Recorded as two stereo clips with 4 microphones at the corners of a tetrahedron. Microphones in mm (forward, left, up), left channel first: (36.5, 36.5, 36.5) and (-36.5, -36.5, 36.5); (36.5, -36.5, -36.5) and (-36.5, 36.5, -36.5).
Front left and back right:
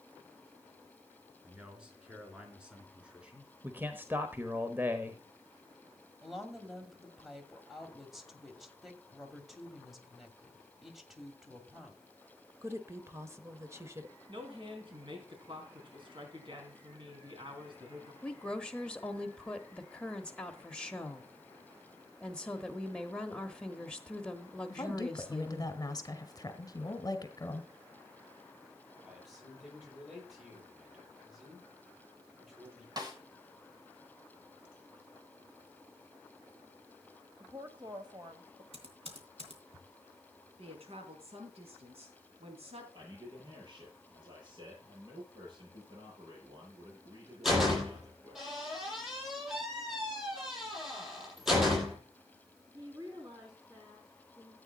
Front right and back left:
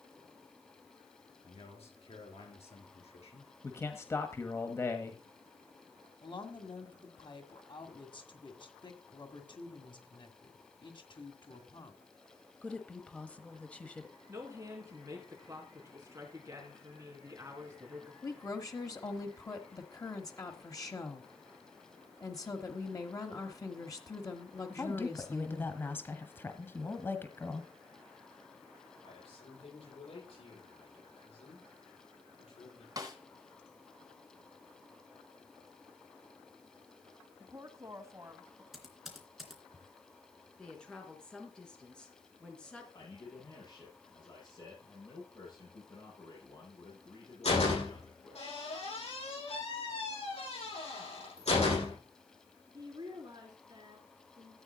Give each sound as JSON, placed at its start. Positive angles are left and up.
{"t": 1.4, "sound": "a man speaking", "azimuth_deg": -55, "distance_m": 4.0}
{"t": 3.6, "sound": "a man speaking", "azimuth_deg": -80, "distance_m": 1.0}
{"t": 6.2, "sound": "a woman speaking", "azimuth_deg": -50, "distance_m": 2.0}
{"t": 12.6, "sound": "a woman speaking", "azimuth_deg": -110, "distance_m": 1.2}
{"t": 14.3, "sound": "a woman speaking", "azimuth_deg": -165, "distance_m": 3.5}
{"t": 18.2, "sound": "a woman speaking", "azimuth_deg": -30, "distance_m": 1.1}
{"t": 24.7, "sound": "a woman speaking", "azimuth_deg": 10, "distance_m": 1.3}
{"t": 29.0, "sound": "a man speaking", "azimuth_deg": -50, "distance_m": 10.0}
{"t": 33.0, "sound": "a snare drum", "azimuth_deg": 180, "distance_m": 2.5}
{"t": 37.4, "sound": "a woman speaking", "azimuth_deg": -170, "distance_m": 1.5}
{"t": 38.7, "sound": "typing on a keyboard", "azimuth_deg": -140, "distance_m": 3.0}
{"t": 40.6, "sound": "a woman speaking", "azimuth_deg": -125, "distance_m": 4.0}
{"t": 42.9, "sound": "a man speaking", "azimuth_deg": -85, "distance_m": 8.0}
{"t": 47.4, "sound": "a door slam", "azimuth_deg": -50, "distance_m": 9.0}
{"t": 52.7, "sound": "a woman speaking", "azimuth_deg": 180, "distance_m": 4.0}